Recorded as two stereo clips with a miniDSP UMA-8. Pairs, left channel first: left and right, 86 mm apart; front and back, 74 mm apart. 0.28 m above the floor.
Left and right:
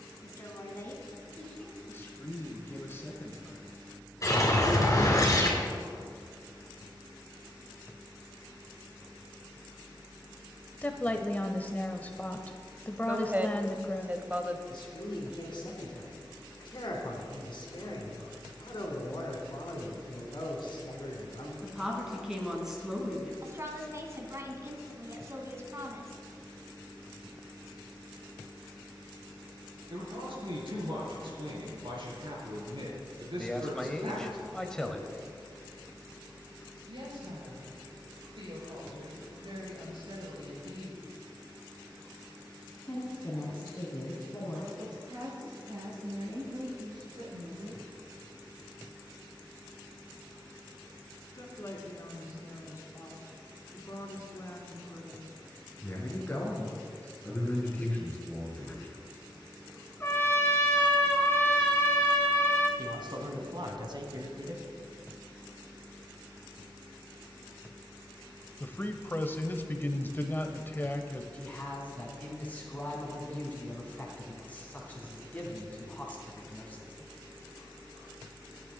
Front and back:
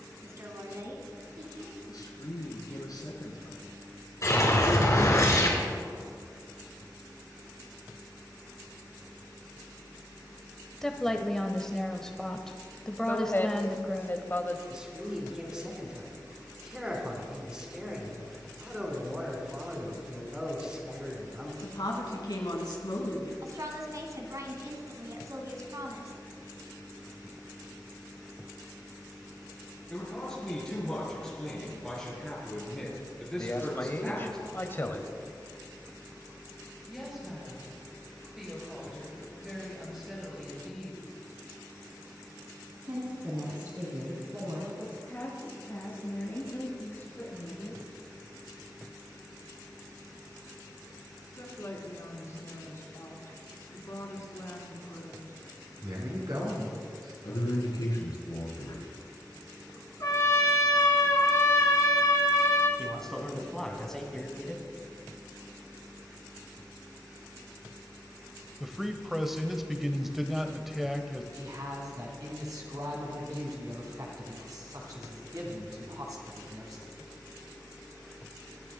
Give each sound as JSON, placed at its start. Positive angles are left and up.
{"t": 0.2, "sound": "a woman speaking", "azimuth_deg": 130, "distance_m": 3.0}
{"t": 1.9, "sound": "a man speaking", "azimuth_deg": 30, "distance_m": 2.5}
{"t": 4.2, "sound": "a whoosh", "azimuth_deg": 40, "distance_m": 3.5}
{"t": 10.8, "sound": "a woman speaking", "azimuth_deg": 75, "distance_m": 0.9}
{"t": 13.1, "sound": "a woman speaking", "azimuth_deg": -35, "distance_m": 1.1}
{"t": 14.7, "sound": "a man speaking", "azimuth_deg": 100, "distance_m": 3.0}
{"t": 21.6, "sound": "a woman speaking", "azimuth_deg": -5, "distance_m": 3.0}
{"t": 23.4, "sound": "a woman speaking", "azimuth_deg": -140, "distance_m": 1.9}
{"t": 29.9, "sound": "a man speaking", "azimuth_deg": -80, "distance_m": 5.5}
{"t": 33.4, "sound": "a man speaking", "azimuth_deg": 15, "distance_m": 1.3}
{"t": 36.9, "sound": "a woman speaking", "azimuth_deg": -95, "distance_m": 6.0}
{"t": 42.9, "sound": "a woman speaking", "azimuth_deg": 145, "distance_m": 3.5}
{"t": 44.8, "sound": "a woman speaking", "azimuth_deg": -60, "distance_m": 5.5}
{"t": 51.3, "sound": "a woman speaking", "azimuth_deg": 45, "distance_m": 3.0}
{"t": 55.8, "sound": "a man speaking", "azimuth_deg": 160, "distance_m": 3.5}
{"t": 57.2, "sound": "a man speaking", "azimuth_deg": 20, "distance_m": 5.5}
{"t": 60.0, "sound": "a trumpet", "azimuth_deg": 30, "distance_m": 2.5}
{"t": 62.8, "sound": "a man speaking", "azimuth_deg": -85, "distance_m": 2.0}
{"t": 68.6, "sound": "a man speaking", "azimuth_deg": 100, "distance_m": 1.0}
{"t": 71.3, "sound": "a man speaking", "azimuth_deg": 160, "distance_m": 3.0}